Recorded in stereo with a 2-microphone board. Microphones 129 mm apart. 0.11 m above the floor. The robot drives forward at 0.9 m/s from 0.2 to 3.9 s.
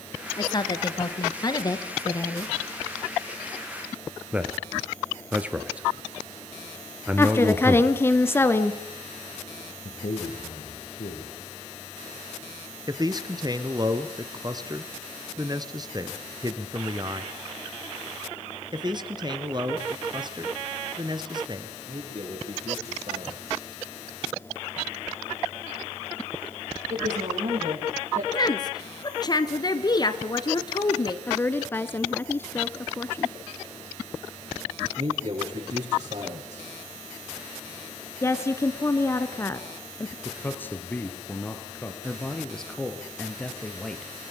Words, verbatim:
It's not that they brought me a funny book, said Harry. That, that's right. I'm After the cutting cook. came the sewing. If these contain a low, thick cluster, the nest is there, hidden from the eye. If these contain a low, thick cluster, the nest is there. It is no wonder. But Prince, what chance would there be after what you have told me? Averted by some happy stroke of fortune. Media was reduced to silence. Yes, you can pour me out a cup. The cuts of beef were not cut. Her body was cold and deathly white.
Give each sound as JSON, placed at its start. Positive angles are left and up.
{"t": 0.4, "sound": "a woman speaking", "side_deg": 30, "distance_m": 1.9}
{"t": 4.3, "sound": "a man speaking", "side_deg": -10, "distance_m": 1.5}
{"t": 7.2, "sound": "a woman speaking", "side_deg": 20, "distance_m": 1.6}
{"t": 9.8, "sound": "a man speaking", "side_deg": 60, "distance_m": 4.0}
{"t": 12.9, "sound": "a man speaking", "side_deg": -30, "distance_m": 1.7}
{"t": 18.7, "sound": "a man speaking", "side_deg": -35, "distance_m": 2.0}
{"t": 21.9, "sound": "a man speaking", "side_deg": -60, "distance_m": 7.0}
{"t": 26.9, "sound": "a woman speaking", "side_deg": -75, "distance_m": 6.0}
{"t": 28.3, "sound": "a woman speaking", "side_deg": 30, "distance_m": 1.6}
{"t": 31.3, "sound": "a woman speaking", "side_deg": 15, "distance_m": 1.1}
{"t": 35.0, "sound": "a man speaking", "side_deg": -65, "distance_m": 7.0}
{"t": 38.2, "sound": "a woman speaking", "side_deg": 20, "distance_m": 1.1}
{"t": 40.2, "sound": "a man speaking", "side_deg": 15, "distance_m": 2.0}
{"t": 42.0, "sound": "a man speaking", "side_deg": 5, "distance_m": 2.5}